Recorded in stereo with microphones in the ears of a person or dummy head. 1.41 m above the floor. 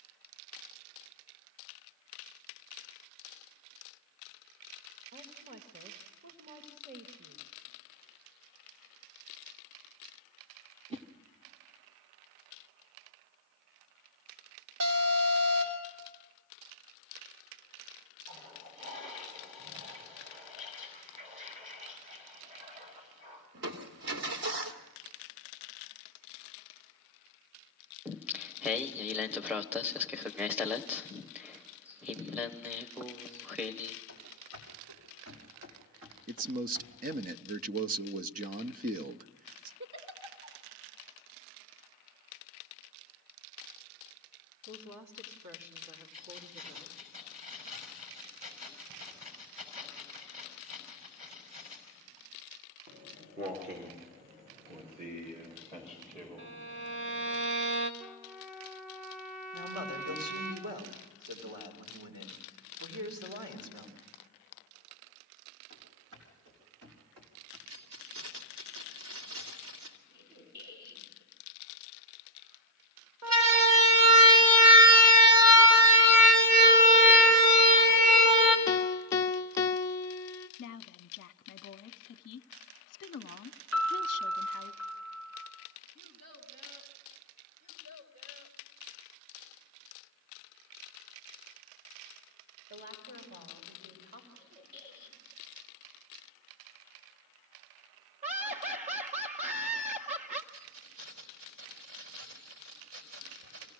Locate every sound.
5.1 s a woman speaking: 55° right (ahead or behind), 1.5 m
10.9 s a whoosh: 30° right (ahead or behind), 1.1 m
14.8 s an alarm: 80° right, 2.5 m
18.3 s a toilet flushing: 35° right (ahead or behind), 5 m
23.5 s crushing: 60° right (ahead or behind), 2.0 m
28.1 s singing: 5° right (ahead or behind), 1.0 m
34.1 s running footsteps: 70° right (ahead or behind), 4.5 m; by 37.3 s 65° right (ahead or behind), 4.5 m
36.3 s a man speaking: 45° right (ahead or behind), 0.7 m
39.8 s a giggle: 35° right (ahead or behind), 1.8 m
44.7 s a woman speaking: 60° right (ahead or behind), 2.5 m
46.1 s keys jangling: 35° right (ahead or behind), 5 m
52.9 s footsteps: 45° right (ahead or behind), 4 m; by 57.4 s 30° right (ahead or behind), 8.5 m
56.4 s a violin: 70° right (ahead or behind), 1.6 m
58.0 s a trumpet: 50° right (ahead or behind), 3 m
59.5 s a man speaking: 65° right (ahead or behind), 4 m
65.7 s running footsteps: 70° right (ahead or behind), 4.5 m
67.7 s keys jangling: 80° right, 2.5 m
70.1 s a squeak: 55° right (ahead or behind), 5.5 m
73.2 s a siren: 75° right (ahead or behind), 3.5 m; by 78.6 s 35° right (ahead or behind), 3 m
78.7 s a piano: 15° left (ahead or behind), 0.6 m
80.6 s a woman speaking: 55° left (ahead or behind), 0.7 m
83.7 s a piano: 10° right (ahead or behind), 3 m
86.0 s a child speaking: 70° right (ahead or behind), 4.5 m
87.6 s a child speaking: 85° right, 5 m
92.7 s a woman speaking: 60° right (ahead or behind), 5.5 m
94.3 s a squeak: 60° right (ahead or behind), 2.5 m
98.2 s laughter: 40° right (ahead or behind), 0.9 m
100.5 s keys jangling: 80° right, 4.5 m